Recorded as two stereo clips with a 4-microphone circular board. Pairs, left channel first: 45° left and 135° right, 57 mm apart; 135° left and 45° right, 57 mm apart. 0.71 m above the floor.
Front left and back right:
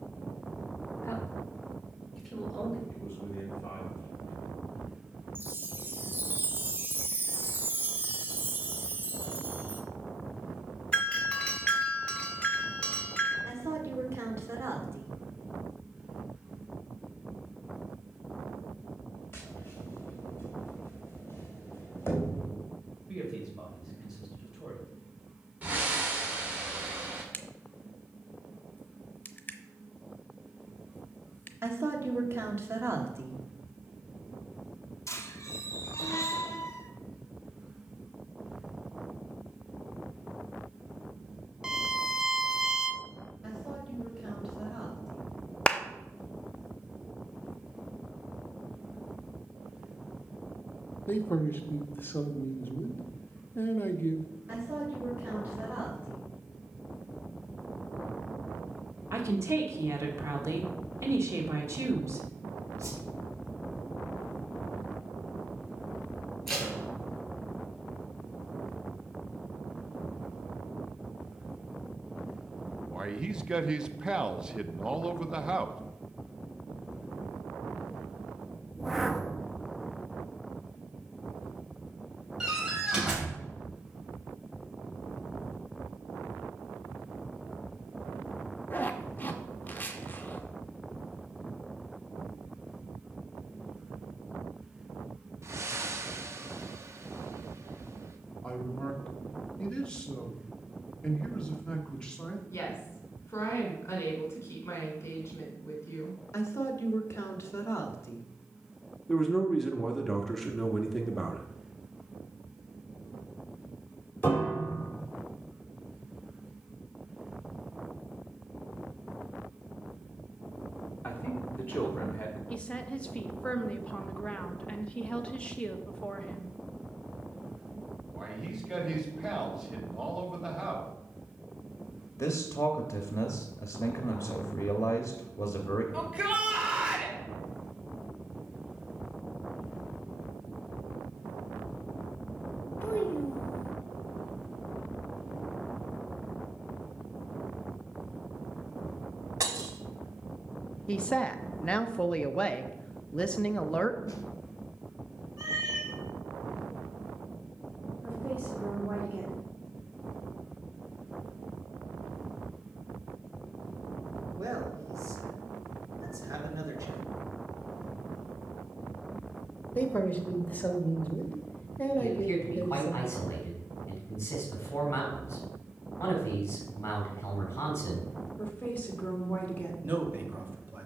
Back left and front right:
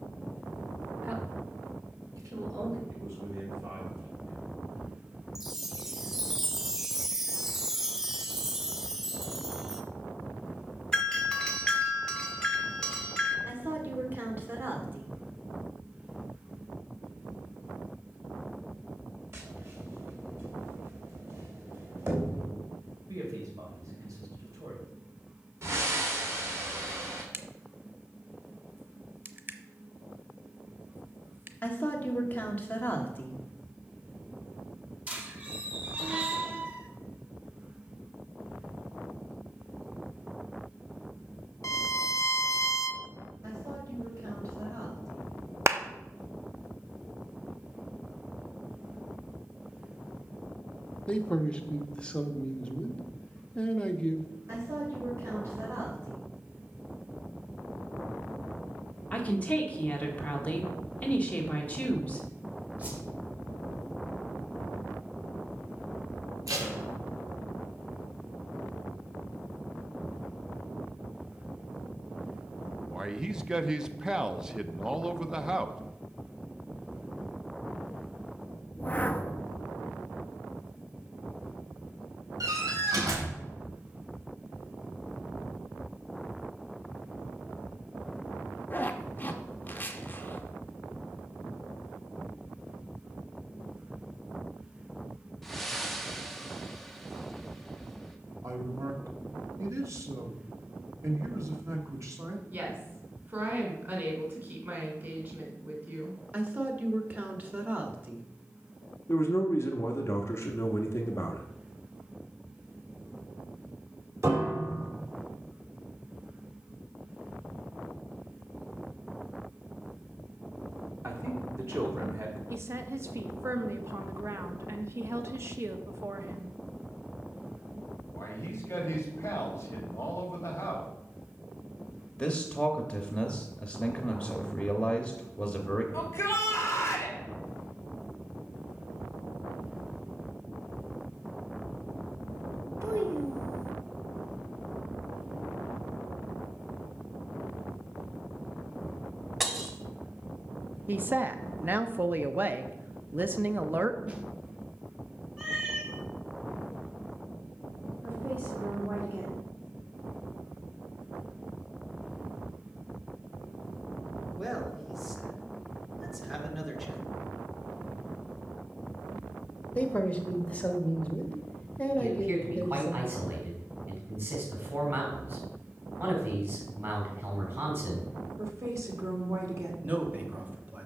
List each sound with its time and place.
1.0 s a man speaking: 5° left, 1.6 m; by 2.8 s 50° right, 3 m
2.9 s a man speaking: 15° right, 2.5 m
5.3 s a chime: 125° right, 0.7 m
10.9 s a doorbell: 80° left, 1.1 m
13.5 s a woman speaking: 95° right, 1.6 m
19.3 s tapping: 5° right, 3 m
23.1 s a man speaking: 60° right, 3.5 m
25.6 s breathing: 75° right, 2.5 m
27.3 s a crack: 5° right, 0.6 m
31.6 s a woman speaking: 170° right, 1.4 m
35.1 s a squeak: 15° left, 0.9 m
41.6 s a violin: 150° left, 0.6 m
43.4 s a woman speaking: 55° right, 4.5 m
45.7 s a clap: 25° right, 0.6 m
51.1 s a man speaking: 75° left, 0.7 m
54.5 s a woman speaking: 80° right, 2.5 m
59.1 s a woman speaking: 160° right, 1.5 m
62.8 s a whoosh: 110° right, 1.8 m
66.5 s tape being pulled: 40° right, 2.5 m
72.9 s a man speaking: 95° right, 0.5 m
78.7 s a whoosh: 145° left, 0.7 m
82.4 s a door slam: 55° right, 3 m
88.7 s a zipper: 90° left, 0.7 m
95.4 s breathing: 140° right, 0.8 m
98.4 s a man speaking: 30° right, 1.3 m
102.5 s a woman speaking: 5° left, 3 m
106.3 s a woman speaking: 10° left, 1.4 m
109.1 s a man speaking: 130° left, 0.8 m
114.2 s a piano: 15° right, 3 m
121.0 s a man speaking: 10° right, 1.9 m
122.5 s a woman speaking: 25° right, 0.8 m
128.1 s a man speaking: 145° left, 1.6 m
132.2 s a man speaking: 65° left, 0.8 m
135.9 s a shout: 160° left, 1.8 m
142.8 s a child speaking: 10° right, 1.2 m
149.4 s breaking glass: 135° right, 1.4 m
150.9 s a woman speaking: 20° right, 0.6 m
154.1 s a snare drum: 25° left, 0.6 m
155.4 s a cat meowing: 120° right, 2.5 m
158.0 s a woman speaking: 85° right, 1.8 m
164.3 s a man speaking: 135° right, 1.7 m
169.8 s a man speaking: 85° left, 1.0 m
172.0 s a man speaking: 5° left, 3 m
178.4 s a woman speaking: 15° right, 1.8 m
179.8 s a man speaking: 95° right, 1.4 m